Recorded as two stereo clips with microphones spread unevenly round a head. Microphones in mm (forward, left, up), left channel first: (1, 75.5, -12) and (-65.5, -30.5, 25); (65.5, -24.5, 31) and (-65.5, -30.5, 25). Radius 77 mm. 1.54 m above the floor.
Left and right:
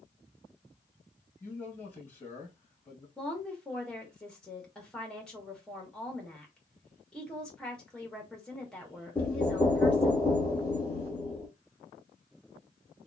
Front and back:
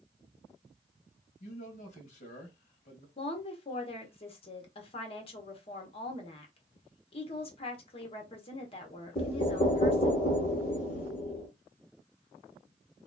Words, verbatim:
You know nothing, sir, but Long before there existed a financial reform almanac, Eagles practically represented that work in his own person.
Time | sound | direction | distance
1.4 | a man speaking | 25° right | 1.3 m
3.2 | a woman speaking | 35° right | 0.9 m
9.2 | knocking | 25° right | 1.5 m